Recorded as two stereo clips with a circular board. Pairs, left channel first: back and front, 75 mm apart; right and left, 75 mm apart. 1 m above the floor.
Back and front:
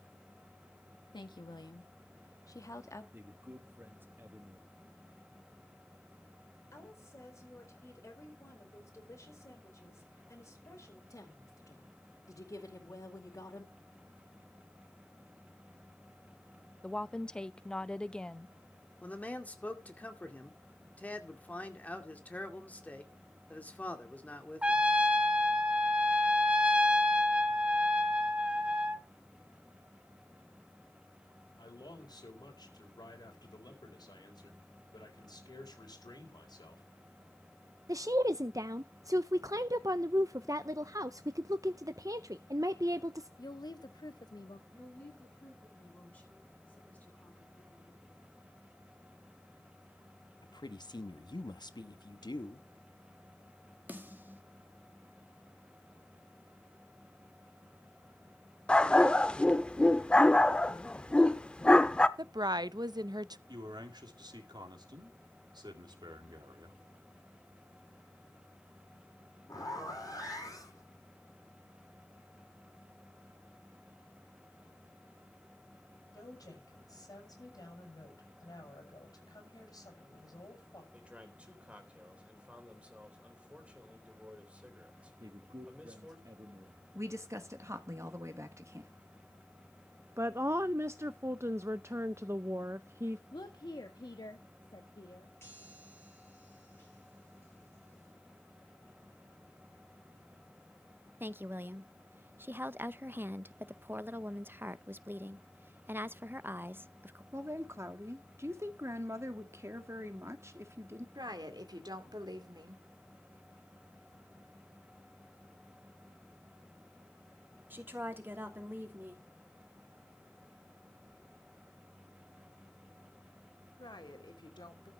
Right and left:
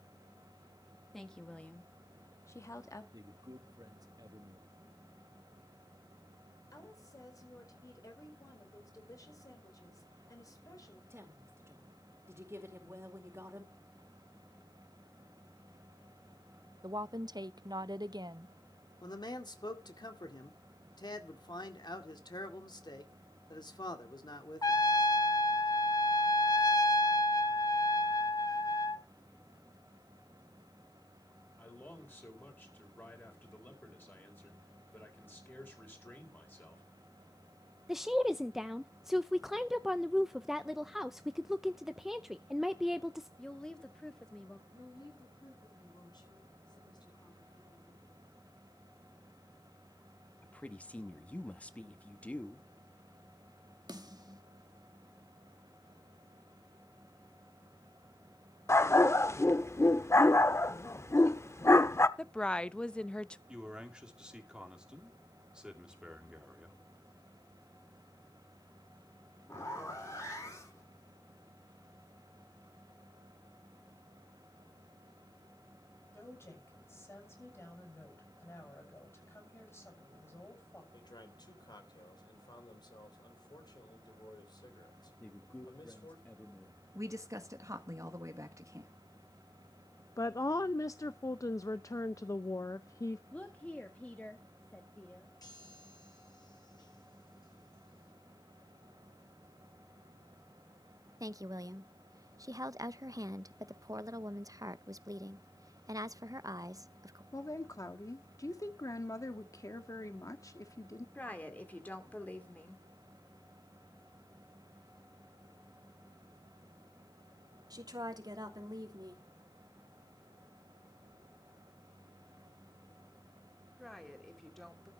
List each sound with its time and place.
1.1 s a woman speaking: 175° right, 1.2 m; by 3.0 s 130° right, 1.6 m
3.1 s a man speaking: 60° left, 1.5 m
6.7 s a woman speaking: 130° right, 4.5 m
11.1 s a woman speaking: 140° left, 2 m
16.8 s a woman speaking: 105° left, 0.6 m
19.0 s a man speaking: 110° right, 2 m
24.6 s a trumpet: 70° right, 1.1 m
31.6 s a man speaking: 155° right, 4 m
37.9 s a woman speaking: 5° left, 0.5 m
43.4 s a woman speaking: 170° right, 1.2 m
44.7 s a woman speaking: 110° right, 8.5 m
50.4 s a woman speaking: 165° right, 1.1 m
53.9 s a snare drum: 65° left, 1.7 m
58.7 s a dog barking: 110° right, 0.7 m
62.2 s a woman speaking: 15° right, 0.6 m
63.5 s a man speaking: 10° left, 2.5 m
69.5 s a zipper: 140° right, 8.5 m
76.1 s a woman speaking: 145° right, 7 m
80.9 s a man speaking: 75° right, 3.5 m
85.2 s a man speaking: 25° right, 1.4 m
87.0 s a woman speaking: 45° left, 1.3 m
90.2 s a woman speaking: 50° right, 0.5 m
93.3 s a woman speaking: 160° right, 1.2 m
95.4 s a chime: 120° right, 7.5 m
101.2 s a woman speaking: 60° left, 0.6 m
107.3 s a woman speaking: 50° right, 1.8 m
111.2 s a woman speaking: 20° right, 2.5 m
117.7 s a woman speaking: 60° left, 3 m
123.8 s a woman speaking: straight behind, 2.5 m